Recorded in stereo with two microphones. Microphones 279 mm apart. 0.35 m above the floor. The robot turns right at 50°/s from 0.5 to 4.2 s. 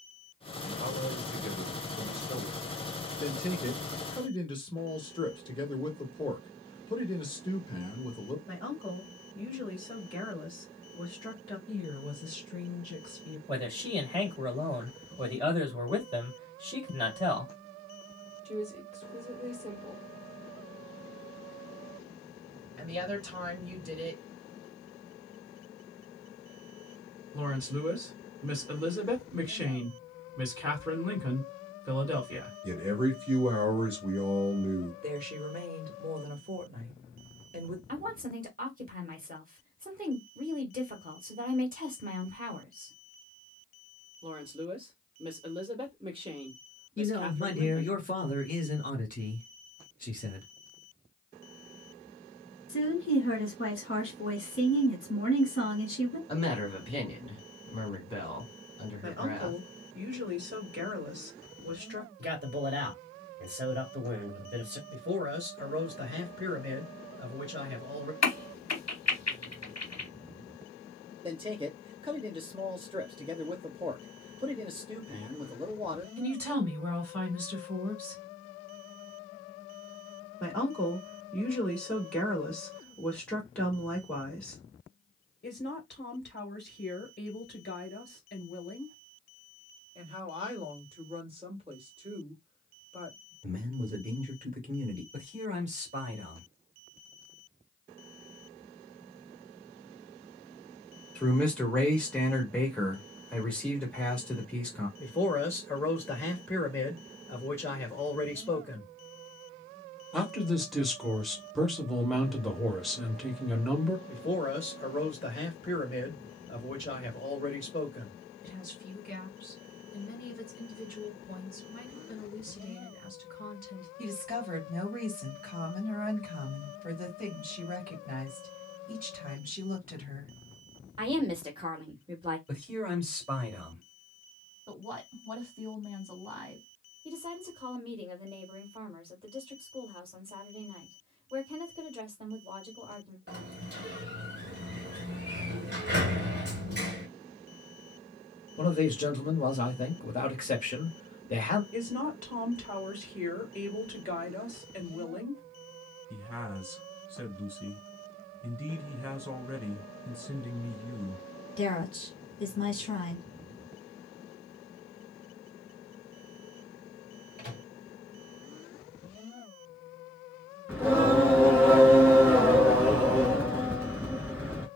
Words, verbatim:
Then take it, cut it into small strips together with the pork. Put it in a stew pan with a little... My uncle, usually so garrulous, was struck up. Here was a strange experience. Whether she and Hank were alone, or the others were with them, she could not tell. She was exquisitely simple. And the other time you did it... Lawrence Lewis, Miss Elizabeth McShane, Miss Catherine Lincoln, Philadelphia. Yet every few hours we all knew. There she remained more than a fortnight. And with I want something to occupy myself, something really difficult so that I may test my own powers. Lawrence Lewis, Miss Elizabeth McShane. Miss You know, Catherine my dear, Lincoln. Your father is an oddity, she said. Soon he heard his wife's harsh voice singing its morning song, and she went... A matter of opinion, murmured Belle under her My breath. Uncle, usually so garrulous, was struck... Got the bullet out and sewed up the wound with a bit of... Before us arose the half-pyramid, of which I have already... Then take it, cut it into small strips together with the pork. Put it in a stew pan with a little water... Can you tell me where I'll find Mister Forbes? My uncle... usually so garrulous, was struck dumb likewise. Is not Tom Towers here able to guide us and willing? And how I long to run someplace too, but... The man was a danger to the community, but here I'm spied on. Through Mister Ray Stannard Baker, I received a pass to the Peace Conference. Before us arose the half-pyramid, of which I have already spoken. After this discourse, Percival mounted the horse, and taking a number... Before us arose the half-pyramid, of which I have already spoken. It has few gaps, and many of its individual points might have been elucidated as to content. He discovered no reason, common or uncommon, for the things she recognized, each time she looked at her. I am Mister Carling, replied... But here I'm spied on. But what? What if the old man's alive? He decided to call a meeting of the neighboring farmers at the district schoolhouse on Saturday night, where Kenneth could address them with logical argument. One of these gentlemen was, I think, without exception, they have... Is not Tom Towers here able to guide us and willing? He has, said Lucy. Indeed he has already, in sending me you. Darrach is my shrine.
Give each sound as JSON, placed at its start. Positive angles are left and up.
{"t": 0.6, "sound": "a man speaking", "azimuth_deg": 45, "distance_m": 1.3}
{"t": 3.2, "sound": "a man speaking", "azimuth_deg": 95, "distance_m": 0.9}
{"t": 8.5, "sound": "a woman speaking", "side_deg": 15, "distance_m": 1.3}
{"t": 11.7, "sound": "a woman speaking", "side_deg": -25, "distance_m": 1.7}
{"t": 13.5, "sound": "a man speaking", "side_deg": -15, "distance_m": 1.6}
{"t": 18.4, "sound": "a woman speaking", "side_deg": -25, "distance_m": 0.9}
{"t": 22.8, "sound": "a woman speaking", "side_deg": 0, "distance_m": 1.9}
{"t": 27.3, "sound": "a woman speaking", "side_deg": -10, "distance_m": 1.8}
{"t": 32.6, "sound": "a man speaking", "side_deg": -20, "distance_m": 1.2}
{"t": 35.0, "sound": "a woman speaking", "side_deg": -30, "distance_m": 1.0}
{"t": 37.9, "sound": "a woman speaking", "side_deg": -30, "distance_m": 1.0}
{"t": 44.2, "sound": "a woman speaking", "side_deg": -20, "distance_m": 0.8}
{"t": 47.0, "sound": "a man speaking", "side_deg": 30, "distance_m": 1.2}
{"t": 52.7, "sound": "a woman speaking", "side_deg": 40, "distance_m": 1.0}
{"t": 56.3, "sound": "a woman speaking", "side_deg": 20, "distance_m": 1.5}
{"t": 59.0, "sound": "a woman speaking", "side_deg": -40, "distance_m": 1.3}
{"t": 62.2, "sound": "a man speaking", "side_deg": -40, "distance_m": 1.3}
{"t": 64.9, "sound": "a man speaking", "side_deg": -45, "distance_m": 1.5}
{"t": 68.2, "sound": "a crack", "side_deg": 65, "distance_m": 0.7}
{"t": 71.2, "sound": "a man speaking", "side_deg": -20, "distance_m": 0.9}
{"t": 76.2, "sound": "a woman speaking", "side_deg": 5, "distance_m": 1.8}
{"t": 80.4, "sound": "a woman speaking", "side_deg": 5, "distance_m": 1.5}
{"t": 85.4, "sound": "a woman speaking", "side_deg": 35, "distance_m": 1.5}
{"t": 90.0, "sound": "a woman speaking", "side_deg": -20, "distance_m": 1.0}
{"t": 93.4, "sound": "a man speaking", "side_deg": -30, "distance_m": 1.0}
{"t": 95.1, "sound": "a man speaking", "side_deg": -25, "distance_m": 1.4}
{"t": 101.2, "sound": "a man speaking", "side_deg": 5, "distance_m": 1.0}
{"t": 105.0, "sound": "a man speaking", "side_deg": 10, "distance_m": 1.4}
{"t": 110.1, "sound": "a man speaking", "side_deg": 0, "distance_m": 0.8}
{"t": 114.1, "sound": "a man speaking", "side_deg": 25, "distance_m": 0.9}
{"t": 118.4, "sound": "a woman speaking", "side_deg": 30, "distance_m": 1.6}
{"t": 124.0, "sound": "a woman speaking", "side_deg": -30, "distance_m": 1.6}
{"t": 131.0, "sound": "a woman speaking", "side_deg": -20, "distance_m": 0.9}
{"t": 132.5, "sound": "a man speaking", "side_deg": -5, "distance_m": 1.5}
{"t": 134.7, "sound": "a woman speaking", "side_deg": -10, "distance_m": 1.5}
{"t": 137.1, "sound": "a woman speaking", "side_deg": -20, "distance_m": 1.1}
{"t": 143.3, "sound": "a sliding door", "side_deg": -40, "distance_m": 1.1}
{"t": 148.6, "sound": "a man speaking", "side_deg": 30, "distance_m": 1.0}
{"t": 151.7, "sound": "a woman speaking", "side_deg": 25, "distance_m": 1.3}
{"t": 156.1, "sound": "a man speaking", "side_deg": -10, "distance_m": 1.2}
{"t": 161.6, "sound": "a woman speaking", "side_deg": 20, "distance_m": 0.9}
{"t": 167.4, "sound": "a microwave", "side_deg": -35, "distance_m": 1.5}
{"t": 170.7, "sound": "singing", "side_deg": -10, "distance_m": 1.5}